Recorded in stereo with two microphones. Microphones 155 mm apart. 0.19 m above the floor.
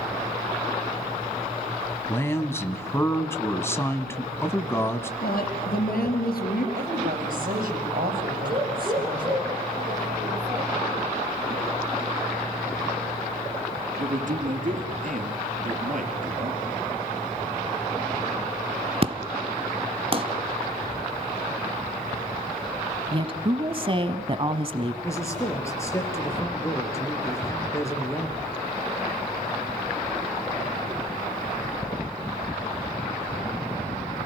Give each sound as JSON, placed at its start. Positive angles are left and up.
{"t": 2.1, "sound": "a man speaking", "side_deg": 15, "distance_m": 1.6}
{"t": 5.2, "sound": "a woman speaking", "side_deg": 75, "distance_m": 4.5}
{"t": 6.8, "sound": "a woman speaking", "side_deg": -65, "distance_m": 7.5}
{"t": 8.4, "sound": "a woman speaking", "side_deg": -30, "distance_m": 9.0}
{"t": 14.0, "sound": "a man speaking", "side_deg": -60, "distance_m": 4.0}
{"t": 19.0, "sound": "an explosion", "side_deg": -40, "distance_m": 1.5}
{"t": 23.1, "sound": "a woman speaking", "side_deg": -35, "distance_m": 1.2}
{"t": 25.0, "sound": "a man speaking", "side_deg": 20, "distance_m": 4.0}